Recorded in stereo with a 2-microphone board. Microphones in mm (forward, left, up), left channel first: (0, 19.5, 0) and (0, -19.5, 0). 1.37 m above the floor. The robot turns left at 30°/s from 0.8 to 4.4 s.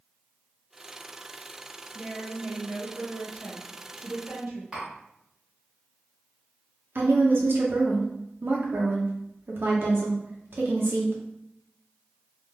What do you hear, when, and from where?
1.9 s a woman speaking: 50° right, 1.0 m; by 4.6 s 125° right, 1.0 m
4.7 s tapping: 20° right (ahead or behind), 1.2 m
7.0 s a woman speaking: 70° right (ahead or behind), 0.5 m